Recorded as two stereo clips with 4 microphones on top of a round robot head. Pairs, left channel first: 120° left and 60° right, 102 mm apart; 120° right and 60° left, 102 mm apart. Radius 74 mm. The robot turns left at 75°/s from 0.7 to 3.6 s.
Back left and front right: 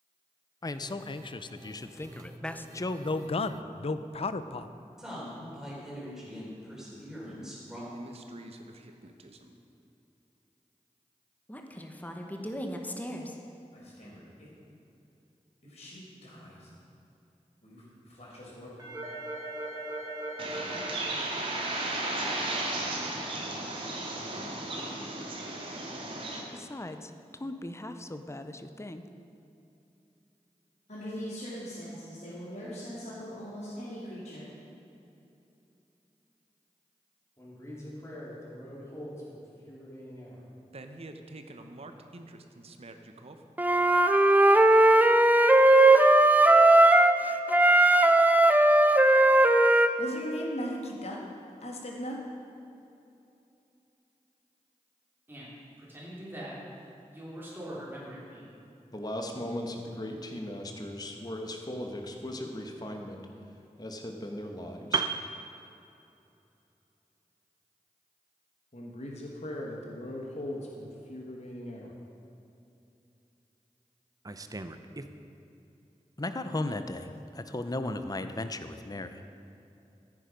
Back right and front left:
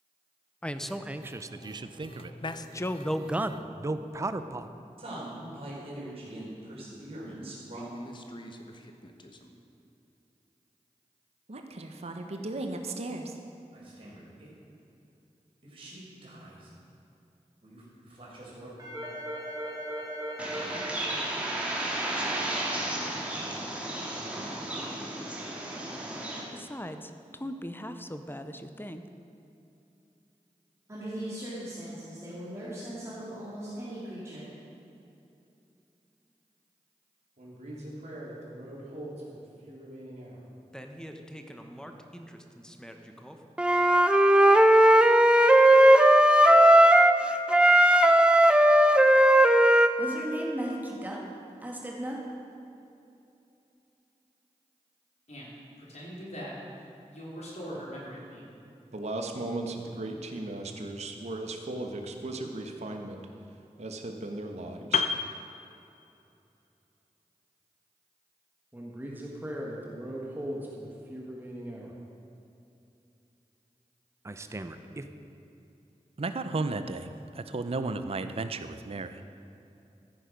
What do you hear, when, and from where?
0.6 s a man speaking: 165° left, 0.6 m; by 2.3 s 40° left, 0.6 m
2.4 s a man speaking: 155° right, 0.6 m; by 4.7 s 115° left, 0.6 m
5.0 s a woman speaking: 25° left, 4 m
7.9 s a man speaking: 80° right, 1.2 m
11.5 s a woman speaking: 45° left, 1.0 m
13.7 s a man speaking: 95° left, 4.5 m
18.8 s a phone ringing: straight ahead, 3 m
20.4 s a bird: 20° right, 1.7 m
26.5 s a woman speaking: 175° left, 0.7 m
30.9 s a woman speaking: 125° left, 3 m
37.4 s a man speaking: 60° left, 3.5 m
40.7 s a man speaking: 40° right, 0.9 m
43.6 s a flute: 10° right, 0.7 m
50.0 s a woman speaking: 130° left, 2 m
55.3 s a man speaking: 130° right, 4 m
58.9 s a man speaking: 70° left, 1.3 m
64.9 s a piano: 115° right, 0.5 m
68.7 s a man speaking: 130° left, 1.5 m
74.2 s a man speaking: 5° right, 0.7 m
76.2 s a man speaking: 70° left, 0.7 m